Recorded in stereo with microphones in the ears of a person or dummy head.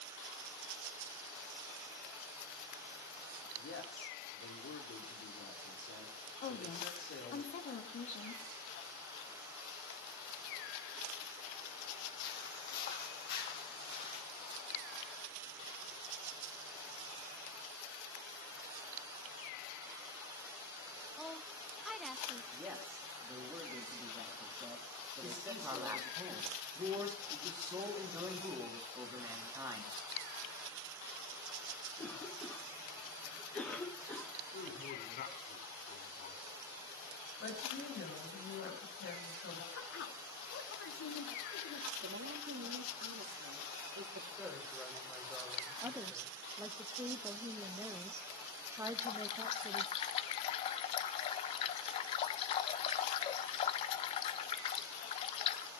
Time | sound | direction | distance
3.6 | a man speaking | 60° left (ahead or behind) | 4.5 m
6.4 | a woman speaking | 45° left (ahead or behind) | 3 m
12.2 | footsteps | 60° left (ahead or behind) | 4 m
21.2 | a woman speaking | 5° right (ahead or behind) | 0.8 m
22.5 | a man speaking | 5° right (ahead or behind) | 3 m
25.2 | a man speaking | 10° right (ahead or behind) | 4 m
32.0 | a cough | 10° left (ahead or behind) | 0.8 m
34.5 | a man speaking | 55° left (ahead or behind) | 7 m
37.4 | a woman speaking | 55° left (ahead or behind) | 9 m
39.7 | a woman speaking | 70° left (ahead or behind) | 3.5 m
42.0 | a woman speaking | 70° right (ahead or behind) | 2.5 m
44.4 | a woman speaking | 10° left (ahead or behind) | 6.5 m
45.8 | a woman speaking | 20° right (ahead or behind) | 0.8 m
48.9 | a running tap | 40° left (ahead or behind) | 0.8 m